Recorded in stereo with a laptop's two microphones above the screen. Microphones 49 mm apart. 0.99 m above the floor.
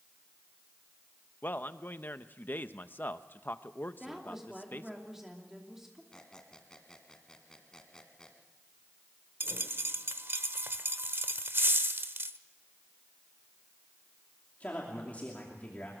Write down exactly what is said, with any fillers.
Well, I'm going there in a few days myself to talk to Orgset about this space. That was what Representative was for. Shut up and let me see if I can figure out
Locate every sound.
1.4 s a man speaking: 40° left (ahead or behind), 0.6 m
4.0 s a woman speaking: 10° right (ahead or behind), 2.5 m
6.1 s a squeak: 10° left (ahead or behind), 1.7 m
9.4 s a dropped coin: 50° right (ahead or behind), 1.0 m
14.6 s a man speaking: 30° left (ahead or behind), 2.5 m